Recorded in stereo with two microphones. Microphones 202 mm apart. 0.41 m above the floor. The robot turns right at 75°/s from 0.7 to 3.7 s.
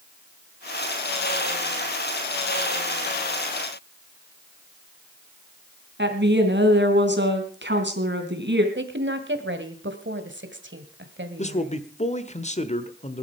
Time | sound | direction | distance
6.0 | a woman speaking | 65° right (ahead or behind) | 3.5 m
8.8 | a woman speaking | 65° right (ahead or behind) | 2 m
11.4 | a man speaking | 35° left (ahead or behind) | 1.4 m